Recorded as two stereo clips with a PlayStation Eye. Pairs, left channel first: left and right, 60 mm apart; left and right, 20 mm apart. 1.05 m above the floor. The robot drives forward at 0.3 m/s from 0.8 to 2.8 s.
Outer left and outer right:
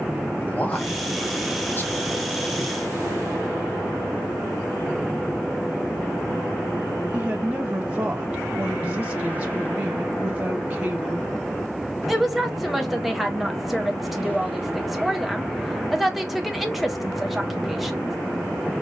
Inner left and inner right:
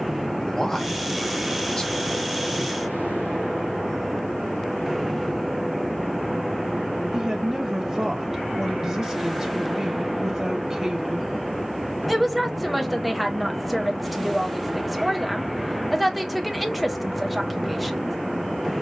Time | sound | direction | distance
0.4 | a man speaking | 25° left (ahead or behind) | 1.1 m
7.1 | a woman speaking | 20° right (ahead or behind) | 1.2 m
12.1 | a woman speaking | 5° right (ahead or behind) | 0.5 m